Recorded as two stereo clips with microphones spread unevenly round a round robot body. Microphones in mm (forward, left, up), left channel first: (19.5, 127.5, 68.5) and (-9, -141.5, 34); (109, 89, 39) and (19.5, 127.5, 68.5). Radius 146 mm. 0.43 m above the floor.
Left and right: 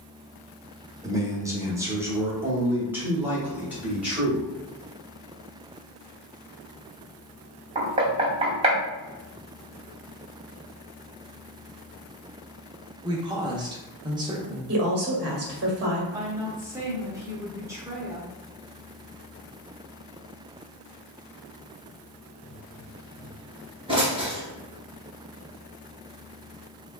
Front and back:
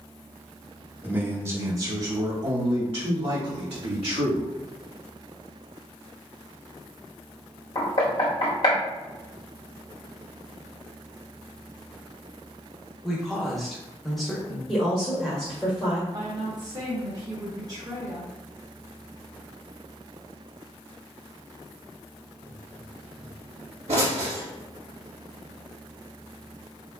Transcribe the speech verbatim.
The man's answers were only too likely to be true. We paused, uncertain. He also asked for five. By not saying that he would betray us.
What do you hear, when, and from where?
1.0 s a man speaking: 105° right, 1.0 m; by 4.5 s 175° right, 2 m
7.8 s knocking: 30° right, 2 m
13.0 s a woman speaking: 65° right, 0.9 m
14.7 s a woman speaking: 90° right, 1.2 m
16.1 s a woman speaking: 160° right, 1.1 m
22.4 s a pop: 170° right, 1.6 m